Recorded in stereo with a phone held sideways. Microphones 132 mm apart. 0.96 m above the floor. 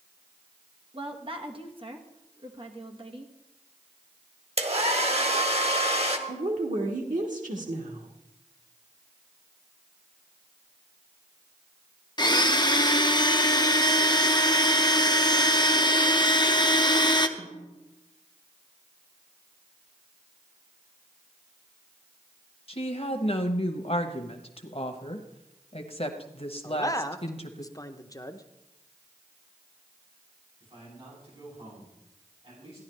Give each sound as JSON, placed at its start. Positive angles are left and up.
{"t": 0.9, "sound": "a woman speaking", "side_deg": -45, "distance_m": 1.2}
{"t": 4.6, "sound": "a hair dryer", "side_deg": -50, "distance_m": 1.1}
{"t": 6.3, "sound": "a woman speaking", "side_deg": -80, "distance_m": 1.4}
{"t": 12.2, "sound": "a blender", "side_deg": 30, "distance_m": 0.6}
{"t": 17.4, "sound": "a snare drum", "side_deg": -45, "distance_m": 3.0}
{"t": 22.7, "sound": "a woman speaking", "side_deg": 45, "distance_m": 0.9}
{"t": 26.6, "sound": "a man speaking", "side_deg": 25, "distance_m": 0.6}
{"t": 30.6, "sound": "a man speaking", "side_deg": -45, "distance_m": 7.5}